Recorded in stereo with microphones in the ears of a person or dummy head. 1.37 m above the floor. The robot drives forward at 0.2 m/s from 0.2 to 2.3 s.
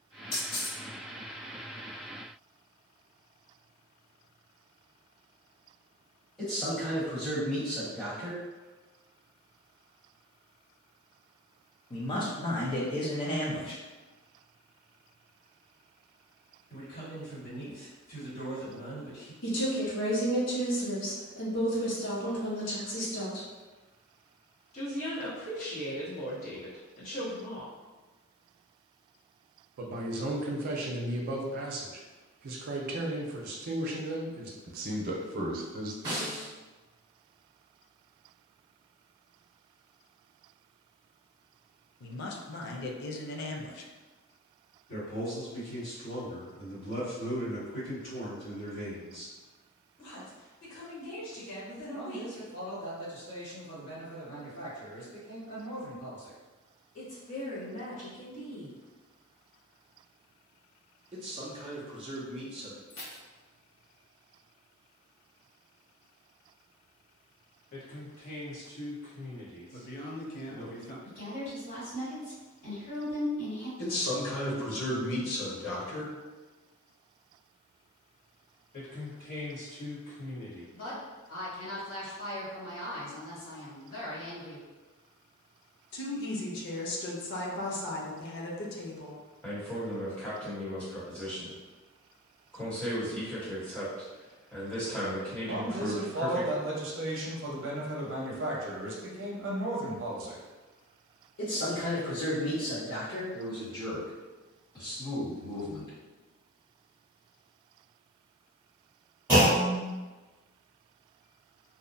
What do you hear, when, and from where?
0.3 s a camera shutter: 70° left (ahead or behind), 1.4 m; by 0.8 s 75° left (ahead or behind), 1.4 m
6.4 s a man speaking: centre (ahead or behind), 1.1 m
11.9 s a man speaking: 25° left (ahead or behind), 0.6 m
16.7 s a man speaking: 55° left (ahead or behind), 1.8 m
19.4 s a woman speaking: 65° left (ahead or behind), 1.3 m
24.7 s a woman speaking: 35° left (ahead or behind), 1.0 m
29.8 s a man speaking: 55° right (ahead or behind), 0.5 m
34.7 s a man speaking: 50° right (ahead or behind), 0.6 m
36.0 s a snare drum: 25° right (ahead or behind), 1.1 m
42.0 s a man speaking: 60° left (ahead or behind), 0.5 m
44.9 s a man speaking: 65° left (ahead or behind), 1.7 m
50.0 s a woman speaking: 80° left, 1.5 m
51.9 s a man speaking: 65° left (ahead or behind), 1.6 m
57.0 s a woman speaking: 45° left (ahead or behind), 0.9 m
61.1 s a man speaking: 30° right (ahead or behind), 0.6 m
62.9 s keys jangling: 40° left (ahead or behind), 0.5 m
67.7 s a man speaking: 50° left (ahead or behind), 1.0 m
69.7 s a man speaking: 45° left (ahead or behind), 0.8 m
71.0 s a woman speaking: 55° left (ahead or behind), 1.8 m
73.8 s a man speaking: 65° left (ahead or behind), 1.0 m
78.7 s a man speaking: 40° left (ahead or behind), 1.1 m
80.7 s a woman speaking: 85° left, 1.4 m
85.9 s a woman speaking: 55° left (ahead or behind), 0.7 m
89.4 s a man speaking: 5° left (ahead or behind), 1.0 m
95.5 s a man speaking: 65° right (ahead or behind), 0.7 m
101.4 s a man speaking: 60° left (ahead or behind), 0.8 m
103.3 s a man speaking: 25° left (ahead or behind), 1.3 m
109.3 s a clunk: 5° right (ahead or behind), 1.2 m